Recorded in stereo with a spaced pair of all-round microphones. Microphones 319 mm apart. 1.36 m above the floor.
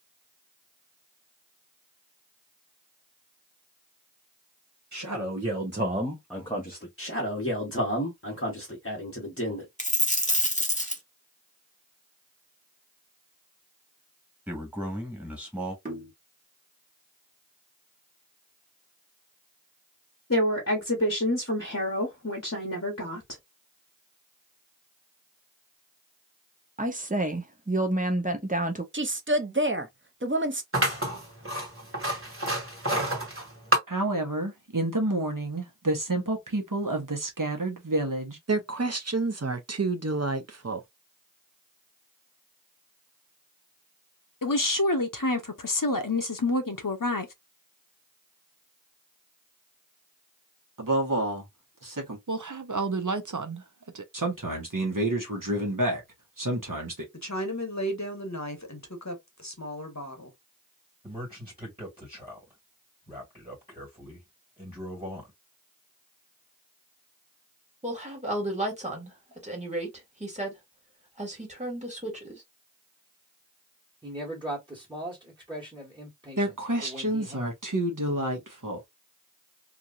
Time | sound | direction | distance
4.9 | a man speaking | 65° right (ahead or behind) | 1.4 m
7.0 | a man speaking | 45° left (ahead or behind) | 1.0 m
9.8 | a dropped coin | 25° left (ahead or behind) | 0.7 m
14.5 | a man speaking | 5° right (ahead or behind) | 1.4 m
15.8 | knocking | 25° right (ahead or behind) | 1.6 m
20.3 | a woman speaking | 55° left (ahead or behind) | 1.0 m
26.8 | a woman speaking | 25° right (ahead or behind) | 0.7 m
28.9 | a woman speaking | 40° right (ahead or behind) | 0.6 m
30.7 | scissors | 40° right (ahead or behind) | 1.5 m
33.9 | a woman speaking | 75° right (ahead or behind) | 1.1 m
38.5 | a woman speaking | 50° right (ahead or behind) | 0.6 m
44.4 | a woman speaking | 85° left | 0.5 m
50.8 | a man speaking | 80° right | 1.2 m
52.3 | a woman speaking | 65° right (ahead or behind) | 0.6 m
54.1 | a man speaking | 80° right | 1.1 m
57.1 | a woman speaking | 55° left (ahead or behind) | 1.1 m
61.0 | a man speaking | 15° right (ahead or behind) | 1.7 m
67.8 | a woman speaking | 20° right (ahead or behind) | 1.6 m
74.0 | a man speaking | 15° right (ahead or behind) | 1.5 m
76.4 | a woman speaking | 75° right (ahead or behind) | 1.1 m